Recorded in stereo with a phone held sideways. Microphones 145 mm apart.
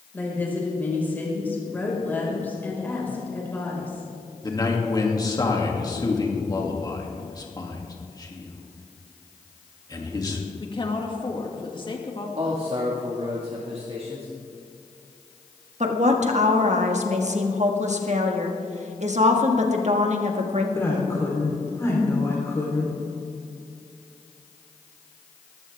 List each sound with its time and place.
0.1 s a woman speaking: 15° left (ahead or behind), 5 m
4.4 s a man speaking: 25° left (ahead or behind), 2.5 m
10.6 s a woman speaking: 35° left (ahead or behind), 2 m
12.4 s a man speaking: 40° right (ahead or behind), 1.8 m
15.8 s a woman speaking: 50° right (ahead or behind), 1.7 m
20.7 s a woman speaking: 20° left (ahead or behind), 3.5 m